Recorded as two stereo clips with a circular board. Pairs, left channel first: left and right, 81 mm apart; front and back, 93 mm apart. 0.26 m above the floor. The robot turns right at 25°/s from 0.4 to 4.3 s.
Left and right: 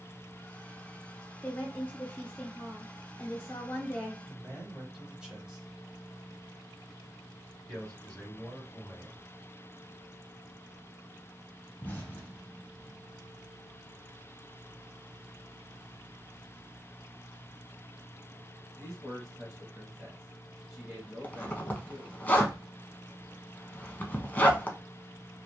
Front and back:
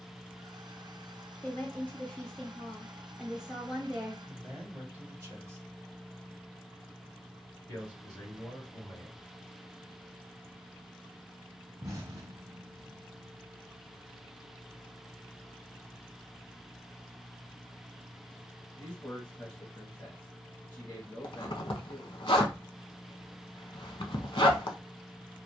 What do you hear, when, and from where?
1.4 s a woman speaking: 40° left, 1.5 m; by 4.2 s 105° left, 1.5 m
4.3 s a man speaking: 160° right, 1.1 m
7.7 s a man speaking: 25° left, 2 m
11.8 s an explosion: 145° left, 1.0 m
18.8 s a man speaking: 5° right, 0.9 m
21.2 s a zipper: 20° left, 0.6 m